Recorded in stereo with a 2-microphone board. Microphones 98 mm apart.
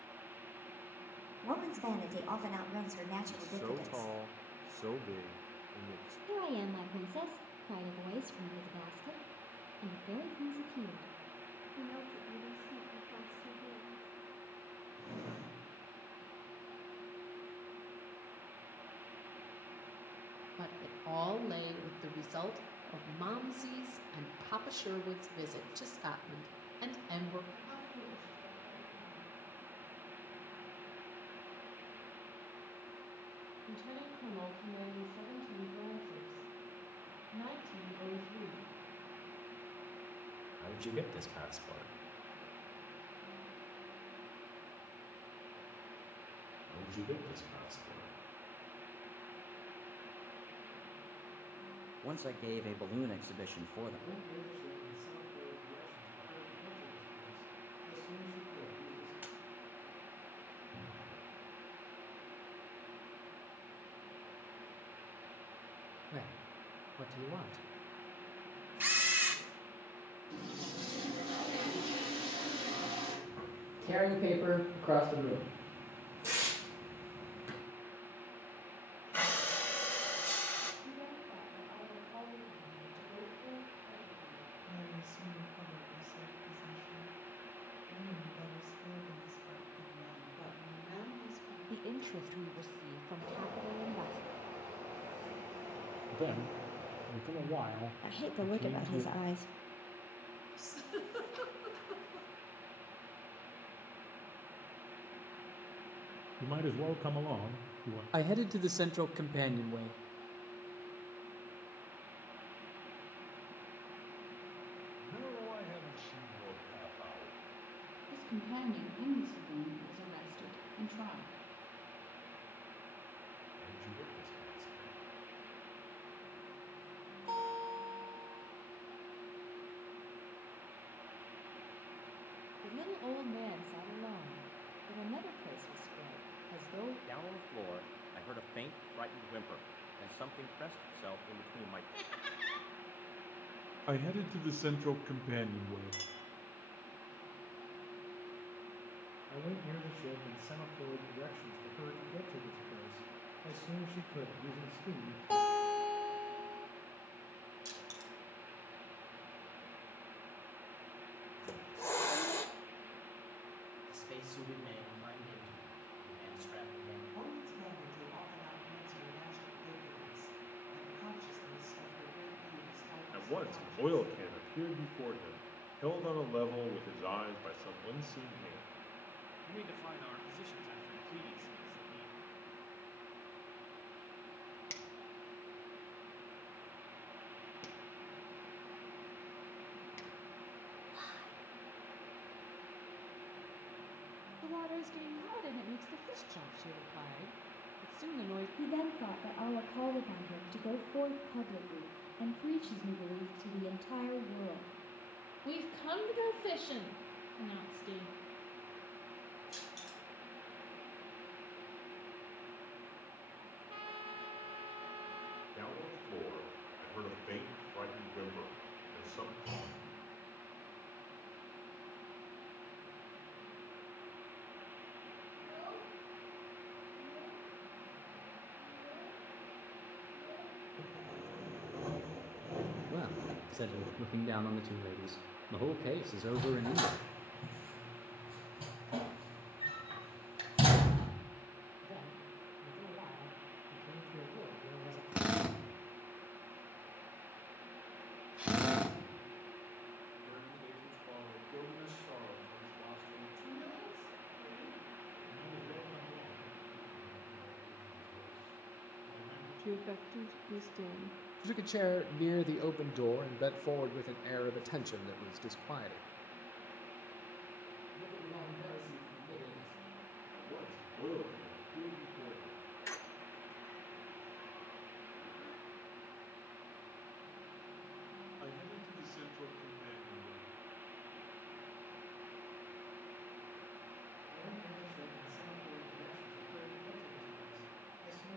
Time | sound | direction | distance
1.4 | a woman speaking | 30° right (ahead or behind) | 1.6 m
3.3 | a man speaking | 30° right (ahead or behind) | 0.6 m
6.3 | a woman speaking | 60° right (ahead or behind) | 1.0 m
11.8 | a woman speaking | 10° right (ahead or behind) | 1.2 m
15.0 | a drawer | 35° right (ahead or behind) | 3.5 m
20.6 | a woman speaking | 40° right (ahead or behind) | 1.1 m
27.5 | a woman speaking | 35° right (ahead or behind) | 5.5 m
33.7 | a woman speaking | 50° right (ahead or behind) | 4 m
40.6 | a man speaking | 5° right (ahead or behind) | 1.5 m
46.7 | a man speaking | 50° right (ahead or behind) | 3 m
52.0 | a man speaking | 20° right (ahead or behind) | 0.6 m
53.9 | a man speaking | 20° left (ahead or behind) | 6.5 m
59.2 | a splash | 20° right (ahead or behind) | 1.3 m
60.7 | a cupboard door | 15° left (ahead or behind) | 2.5 m
66.1 | a man speaking | 35° right (ahead or behind) | 0.8 m
68.8 | a camera shutter | 20° right (ahead or behind) | 1.3 m
70.3 | a toilet flushing | 70° right (ahead or behind) | 4.5 m
73.2 | tearing paper | 25° right (ahead or behind) | 5 m
79.1 | breathing | 20° left (ahead or behind) | 1.5 m
80.8 | a woman speaking | 30° right (ahead or behind) | 5 m
84.7 | a woman speaking | 25° left (ahead or behind) | 4 m
90.4 | a woman speaking | 35° left (ahead or behind) | 3.5 m
91.7 | a woman speaking | 45° right (ahead or behind) | 0.7 m
93.2 | a bird | 50° right (ahead or behind) | 3.5 m
96.1 | a man speaking | 60° right (ahead or behind) | 1.2 m
98.0 | a woman speaking | 65° left (ahead or behind) | 0.5 m
100.6 | a giggle | 5° right (ahead or behind) | 1.8 m
106.4 | a man speaking | 30° right (ahead or behind) | 0.6 m
108.1 | a man speaking | 40° right (ahead or behind) | 0.5 m
115.0 | a man speaking | 10° left (ahead or behind) | 1.6 m
118.1 | a woman speaking | 55° right (ahead or behind) | 1.7 m
123.6 | a man speaking | 25° left (ahead or behind) | 3 m
127.3 | a guitar | 60° right (ahead or behind) | 1.5 m
132.6 | a woman speaking | 60° right (ahead or behind) | 0.8 m
137.1 | a man speaking | 15° left (ahead or behind) | 0.5 m
141.9 | laughter | 10° left (ahead or behind) | 1.0 m
143.9 | a man speaking | 25° right (ahead or behind) | 0.6 m
145.9 | a clink | 75° left (ahead or behind) | 1.1 m
149.3 | a man speaking | 20° left (ahead or behind) | 1.1 m
155.3 | a guitar | 20° left (ahead or behind) | 3.5 m
157.7 | crushing | 40° right (ahead or behind) | 2 m
161.4 | a hiss | 25° left (ahead or behind) | 0.8 m
163.9 | a man speaking | 10° right (ahead or behind) | 2.5 m
167.1 | a woman speaking | 25° right (ahead or behind) | 5.5 m
173.1 | a man speaking | 10° left (ahead or behind) | 1.1 m
179.5 | a man speaking | centre (ahead or behind) | 1.2 m
184.7 | a finger snap | 25° left (ahead or behind) | 1.0 m
190.9 | whispering | 15° right (ahead or behind) | 2 m
194.4 | a woman speaking | 35° right (ahead or behind) | 0.5 m
198.6 | a woman speaking | 60° left (ahead or behind) | 0.9 m
205.4 | a woman speaking | 55° left (ahead or behind) | 0.8 m
209.5 | crushing | centre (ahead or behind) | 5.5 m
213.4 | a trumpet | 60° right (ahead or behind) | 0.8 m
215.6 | a man speaking | 25° left (ahead or behind) | 3 m
219.4 | a clunk | 85° right | 3 m
225.3 | a child speaking | 55° right (ahead or behind) | 2.5 m
230.8 | sawing | 30° right (ahead or behind) | 1.1 m
232.9 | a man speaking | 45° right (ahead or behind) | 0.6 m
236.3 | a dog barking | 75° right (ahead or behind) | 3 m
241.8 | a man speaking | 35° right (ahead or behind) | 3 m
245.1 | a drill | 15° right (ahead or behind) | 1.1 m
250.2 | a man speaking | 70° right (ahead or behind) | 4.5 m
253.4 | a woman speaking | 5° left (ahead or behind) | 7.5 m
255.3 | a man speaking | 60° right (ahead or behind) | 3.5 m
259.6 | a woman speaking | 25° right (ahead or behind) | 0.5 m
261.4 | a man speaking | 40° left (ahead or behind) | 0.5 m
267.9 | a man speaking | 30° left (ahead or behind) | 3 m
270.3 | a man speaking | 20° right (ahead or behind) | 7 m
272.9 | a squeak | 25° left (ahead or behind) | 0.7 m
278.4 | a man speaking | 5° right (ahead or behind) | 2.5 m
284.3 | a man speaking | 10° right (ahead or behind) | 8 m